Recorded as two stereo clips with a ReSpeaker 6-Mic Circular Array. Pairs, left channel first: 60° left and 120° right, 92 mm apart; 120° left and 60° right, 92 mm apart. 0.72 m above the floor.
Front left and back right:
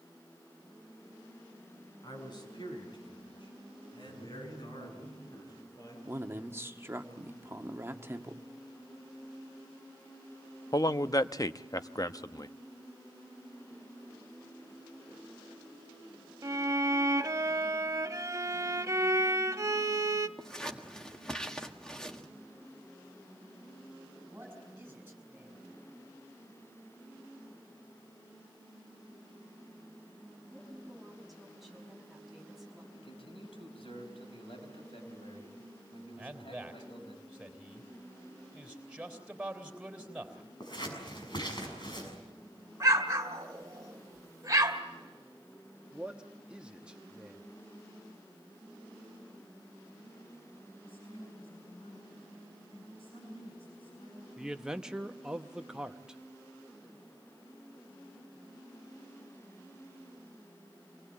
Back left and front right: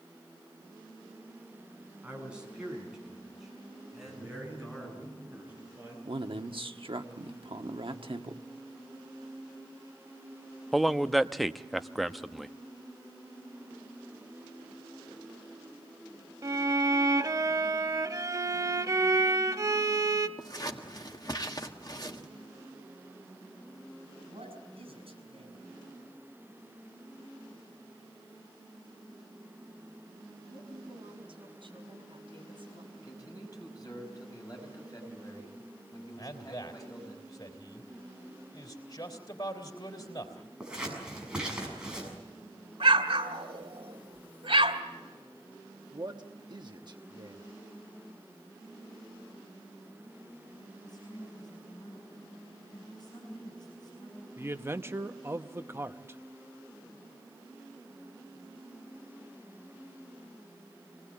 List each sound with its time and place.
2.0 s a man speaking: 20° left, 5.5 m; by 5.0 s 30° left, 7.5 m
4.0 s a man speaking: 10° left, 9 m
6.0 s a man speaking: 60° right, 1.3 m
10.7 s a man speaking: 30° left, 0.6 m
16.4 s a violin: 85° right, 0.6 m
20.4 s scissors: 140° left, 1.6 m
24.3 s a man speaking: 50° right, 6.5 m
30.5 s a woman speaking: 30° right, 5.5 m
32.9 s a man speaking: 70° left, 6 m
36.2 s a man speaking: 160° left, 3.5 m
40.6 s scissors: 20° left, 6 m
42.8 s an explosion: 65° right, 2 m
45.9 s a man speaking: 45° right, 0.9 m
50.8 s a woman speaking: 75° left, 6.5 m
54.4 s a man speaking: 50° right, 0.7 m